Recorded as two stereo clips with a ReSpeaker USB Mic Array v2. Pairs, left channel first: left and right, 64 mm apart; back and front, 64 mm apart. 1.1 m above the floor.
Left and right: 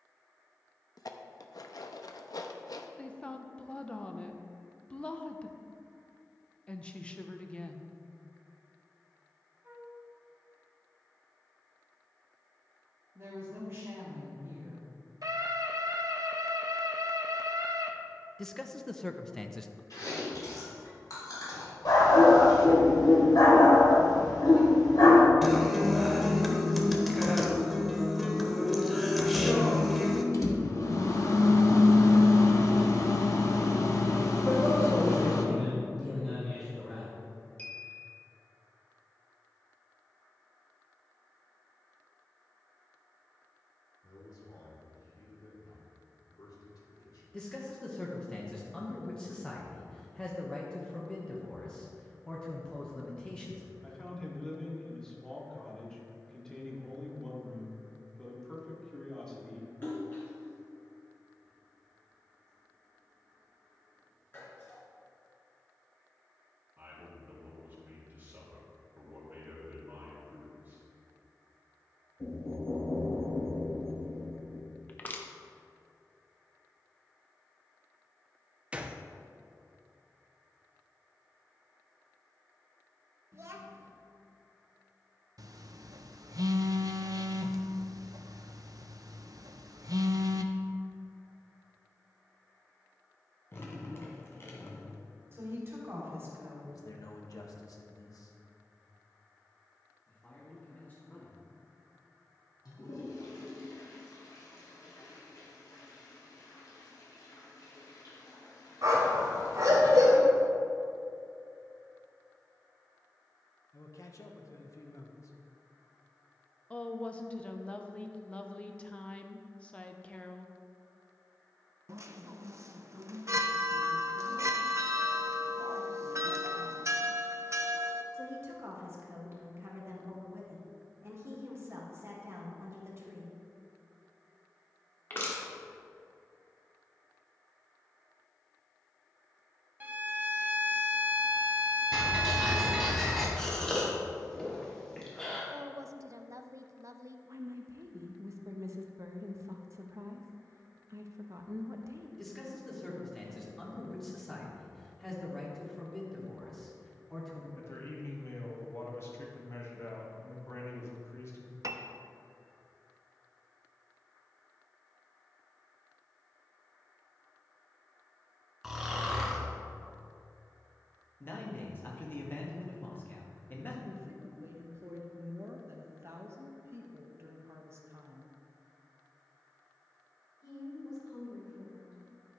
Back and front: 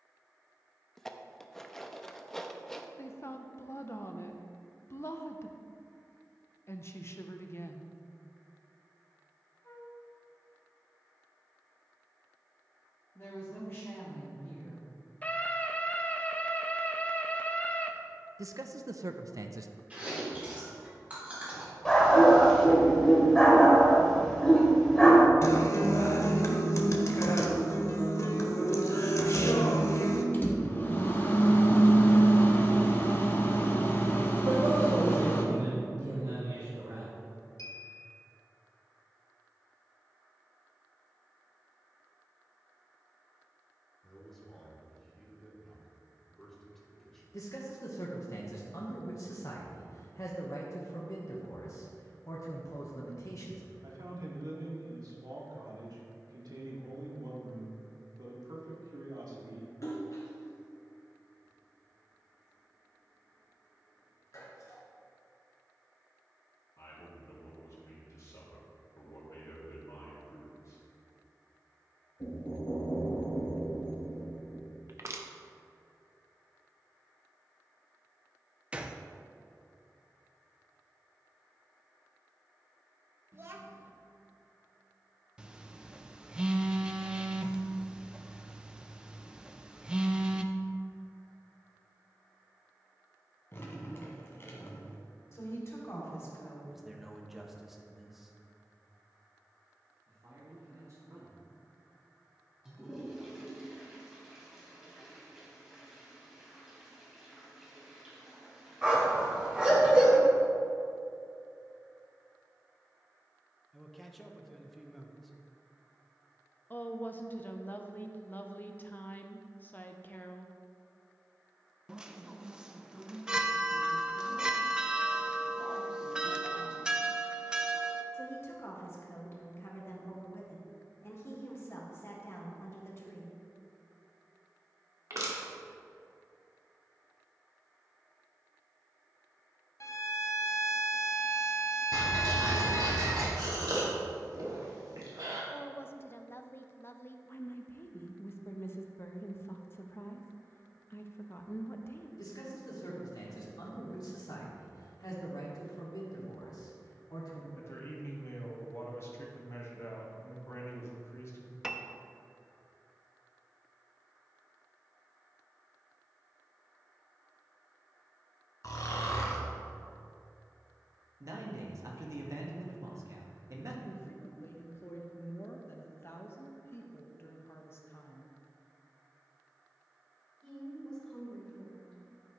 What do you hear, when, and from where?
1.0 s dishes clattering: 95° left, 0.6 m
3.0 s a woman speaking: 155° left, 0.7 m
9.6 s a flute: 145° right, 1.5 m
13.2 s a woman speaking: 120° right, 1.8 m
15.2 s a scream: 115° right, 1.0 m
18.4 s a man speaking: 10° left, 0.6 m
19.9 s chewing: 70° left, 3.5 m
21.9 s a dog barking: 100° left, 1.9 m
25.4 s a guitar: straight behind, 1.1 m
30.3 s a microwave: 125° left, 1.0 m
34.5 s a man speaking: 5° left, 2 m
37.6 s a clink: 160° left, 0.9 m
44.0 s a man speaking: 95° left, 3 m
47.3 s a man speaking: 165° left, 1.1 m
53.8 s a man speaking: 10° left, 2 m
59.8 s a splash: 145° left, 3 m
66.8 s a man speaking: 145° right, 2 m
72.2 s knocking: 140° left, 4 m
74.9 s crushing: 35° left, 0.8 m
78.7 s a gunshot: 45° right, 0.6 m
83.3 s a child speaking: 45° right, 1.2 m
85.4 s a phone buzzing: 75° right, 0.5 m
93.5 s dripping: 135° left, 1.9 m
95.3 s a woman speaking: 135° right, 3 m
96.7 s a man speaking: 85° left, 1.4 m
100.1 s a man speaking: 30° left, 2 m
102.7 s a toilet flushing: 80° left, 3 m
108.8 s a dog barking: 75° right, 3 m
113.7 s a man speaking: 95° left, 1.0 m
116.7 s a woman speaking: 145° left, 0.7 m
121.9 s a chime: 75° right, 0.6 m
128.1 s a woman speaking: 135° right, 1.8 m
135.1 s crushing: 35° left, 1.8 m
139.8 s a violin: 150° right, 0.7 m
141.9 s ticking: straight ahead, 2.5 m
143.4 s a gasp: 10° left, 2.5 m
145.5 s a woman speaking: 125° right, 0.5 m
147.3 s a woman speaking: 130° right, 0.9 m
152.2 s a man speaking: 175° left, 2.5 m
157.6 s a man speaking: 135° left, 1.6 m
161.6 s a piano: 80° right, 0.6 m
168.6 s snoring: 175° right, 1.9 m
171.2 s a man speaking: 35° left, 1.6 m
173.8 s a woman speaking: 135° right, 1.0 m
180.4 s a woman speaking: 105° left, 4 m